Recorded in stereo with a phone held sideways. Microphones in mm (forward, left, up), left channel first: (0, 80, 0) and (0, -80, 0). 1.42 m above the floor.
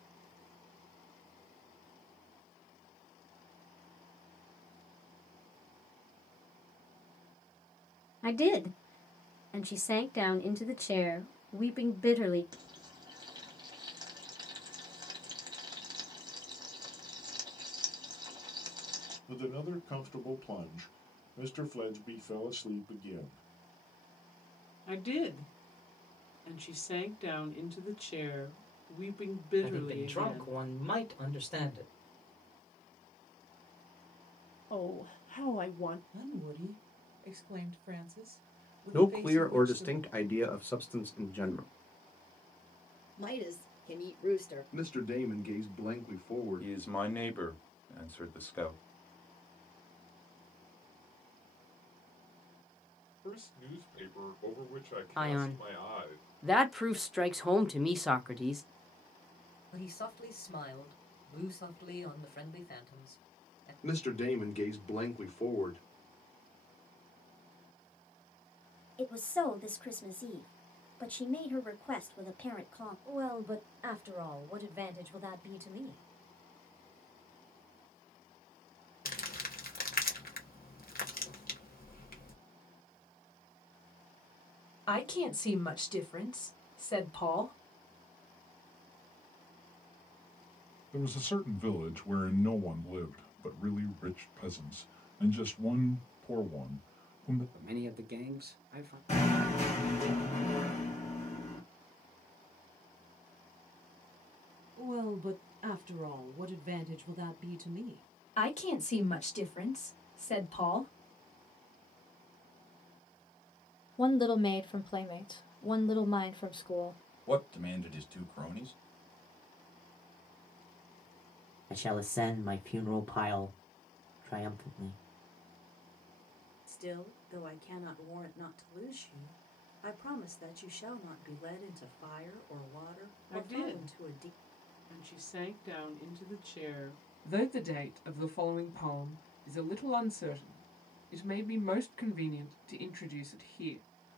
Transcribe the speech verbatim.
I did. And she sank down into the chair, weeping bitterly. With another comfortable plunge, Mister Fledgeby fell asleep again. I did. And she sank down into the chair, weeping bitterly Having been again. drunk, one might understand it. Oh, how I want Unwoody, exclaimed Francis. No clear or distinct idea of substance in general. Midas can eat rooster. Mister Damon gazed blankly forward. He is my neighbor, answered the scout. First newspaper over which I cast Ion. my eye. That proof strikes home to me, Socrates. He softly smiled, blew softly on the friendly phantoms. Mister Damon gazed blankly forward. It was so this Christmas Eve, but she made her request with apparent calm. Well, but after all, what advantage will that be to me? I can't see much difference, said Paul. There was a certain village wherein no one lived but really rich peasants, and just one poor one, whom the... Many of the gangs I find... Well, but after all, what advantage will that be to me? I can't see much difference, said Paul. One little maid from Playmates, one little mine from school. What demanded his two cronies? I shall ascend my funeral pile triumphantly. Still, though I cannot warrant not to lose you, I promise that you shall not be led into fire or water or I fall did. into a deep... And she sank down into the chair. Though the date of the following poem is a little uncertain, it may be most convenient to introduce it here.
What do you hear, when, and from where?
8.2 s a woman speaking: 15° left (ahead or behind), 0.6 m
12.5 s frying: 25° right (ahead or behind), 0.8 m
19.3 s a man speaking: 25° left (ahead or behind), 1.2 m
24.9 s a woman speaking: 40° left (ahead or behind), 1.1 m
29.6 s a man speaking: 30° left (ahead or behind), 1.2 m
34.7 s a woman speaking: 55° left (ahead or behind), 0.6 m
36.1 s a woman speaking: 70° right (ahead or behind), 0.9 m
38.9 s a man speaking: 10° left (ahead or behind), 0.9 m
43.2 s a woman speaking: 65° left (ahead or behind), 0.8 m
44.7 s a man speaking: 60° left (ahead or behind), 1.3 m
46.6 s a man speaking: 10° left (ahead or behind), 0.7 m
53.2 s a man speaking: 75° left (ahead or behind), 1.2 m
55.2 s a man speaking: centre (ahead or behind), 0.6 m
59.7 s a man speaking: 75° left (ahead or behind), 1.4 m
63.8 s a man speaking: 45° left (ahead or behind), 1.1 m
69.0 s a woman speaking: 10° left (ahead or behind), 0.8 m
73.0 s a woman speaking: 15° right (ahead or behind), 0.8 m
79.0 s crumpling: 70° left (ahead or behind), 0.8 m
84.9 s a woman speaking: 30° left (ahead or behind), 1.3 m
90.9 s a man speaking: 10° left (ahead or behind), 1.0 m
97.5 s a man speaking: 85° right, 0.7 m
99.1 s knocking: 45° left (ahead or behind), 1.0 m
104.8 s a woman speaking: 60° right (ahead or behind), 1.0 m
108.4 s a woman speaking: 45° left (ahead or behind), 1.3 m
114.0 s a woman speaking: 30° left (ahead or behind), 0.6 m
117.3 s a man speaking: 30° left (ahead or behind), 1.4 m
121.7 s a man speaking: 10° left (ahead or behind), 0.7 m
126.7 s a woman speaking: 75° left (ahead or behind), 1.1 m
133.3 s a woman speaking: 30° left (ahead or behind), 0.9 m
137.2 s a woman speaking: 80° left, 1.1 m